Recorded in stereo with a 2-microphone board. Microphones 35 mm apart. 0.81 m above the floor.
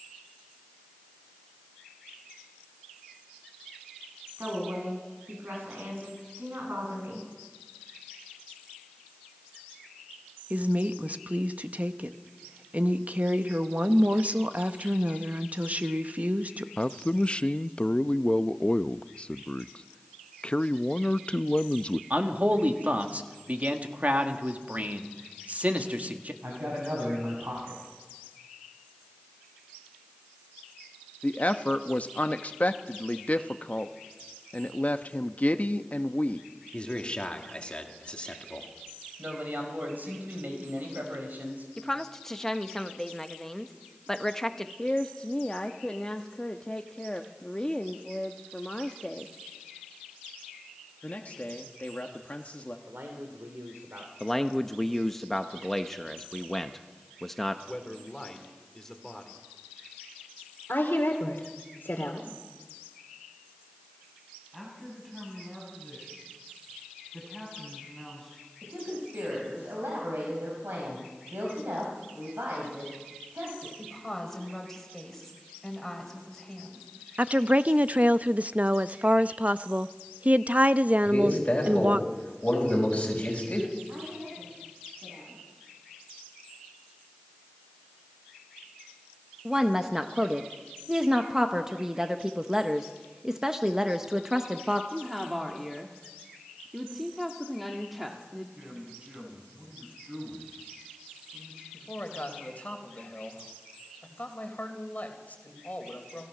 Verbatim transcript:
Go away, Big Rasta answered. Do not bother me. His mate was pleased to take it, and he carried her one morsel after another until she refused to... Have the machine thoroughly well oiled, said Briggs. Carry one or two lemons with... Unholy thoughts began to crowd into his brain. Sinister suggestions. I've got another in my pocket. The effort was unexpectedly difficult, and it left him giddy and weak. He's very shy, I said, susceptible. Nobody on board seemed to be making any preparations. He promised to show me some of these magazines, but retracted. Appears to me I couldn't ask her to take care of three invalids for my sake. The next day, they were at the Prince's level. The language we used about the language we used about the glacier as we went was not whether light is a body. I hear Edward, said Alice. After determining our position, the captain pronounced... The two conspirators elaborated their plan, built it up, revised it, tested it. He paused and rubbed his face and eyes with his hands. After breaking a trail through the snow as far as possible, he had tied his animals and walked... One of the most suggestive? One must not quote it. It is not proper to read other people's letters, especially letters to a trusted father. You have our ear. You would seem to have something on your chest. Jim, Jim, what are you doing? Before I got to the top of the hill, I thought my heart and legs and all would have broken.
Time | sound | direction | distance
4.4 | a woman speaking | 85° right | 6.5 m
10.5 | a woman speaking | 45° right (ahead or behind) | 1.0 m
16.8 | a man speaking | 30° left (ahead or behind) | 0.5 m
22.1 | a man speaking | 45° right (ahead or behind) | 1.7 m
26.4 | a man speaking | 70° right (ahead or behind) | 5 m
31.2 | a woman speaking | 45° left (ahead or behind) | 0.8 m
36.7 | a man speaking | 25° left (ahead or behind) | 2 m
39.2 | a man speaking | 50° right (ahead or behind) | 5.5 m
41.8 | a woman speaking | 15° left (ahead or behind) | 1.1 m
44.8 | a woman speaking | 25° left (ahead or behind) | 0.9 m
51.0 | a man speaking | 45° left (ahead or behind) | 1.3 m
52.9 | a man speaking | 75° right (ahead or behind) | 2.5 m
54.2 | a man speaking | 5° left (ahead or behind) | 0.8 m
57.7 | a man speaking | 10° left (ahead or behind) | 3 m
60.7 | a woman speaking | 75° left (ahead or behind) | 2 m
64.5 | a man speaking | 5° right (ahead or behind) | 6.5 m
68.6 | a woman speaking | 80° right | 5 m
73.8 | a woman speaking | 5° left (ahead or behind) | 4.5 m
77.2 | a woman speaking | 45° right (ahead or behind) | 0.5 m
81.0 | a man speaking | 35° left (ahead or behind) | 4.5 m
83.9 | a woman speaking | 55° right (ahead or behind) | 6.5 m
89.5 | a woman speaking | 15° right (ahead or behind) | 1.0 m
94.9 | a woman speaking | 5° right (ahead or behind) | 1.6 m
98.5 | a man speaking | 30° right (ahead or behind) | 8 m
101.7 | a man speaking | 50° left (ahead or behind) | 3 m